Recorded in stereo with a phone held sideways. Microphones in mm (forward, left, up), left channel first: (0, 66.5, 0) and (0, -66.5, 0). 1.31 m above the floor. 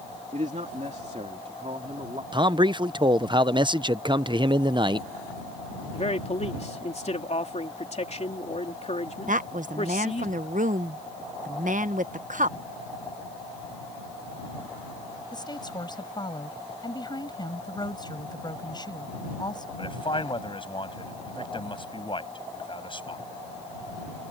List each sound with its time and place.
0.3 s a man speaking: 65° right (ahead or behind); by 2.2 s 50° right (ahead or behind)
2.3 s a man speaking: 35° right (ahead or behind)
5.9 s a man speaking: 55° left (ahead or behind)
9.3 s a woman speaking: 80° right
15.3 s a woman speaking: 35° left (ahead or behind)
19.8 s a man speaking: 40° left (ahead or behind)